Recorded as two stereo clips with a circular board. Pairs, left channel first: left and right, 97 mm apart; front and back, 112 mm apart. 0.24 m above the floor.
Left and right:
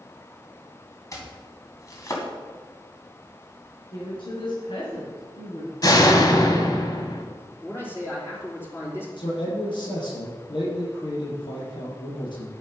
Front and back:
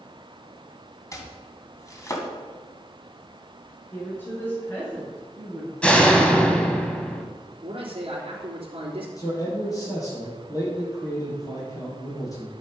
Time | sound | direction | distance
1.1 | chopping | 50° left | 1.9 m
3.9 | a woman speaking | 70° left | 3.5 m
5.8 | a door slam | 75° left | 1.4 m
7.6 | a man speaking | 150° left | 3.5 m
9.2 | a man speaking | 60° left | 5 m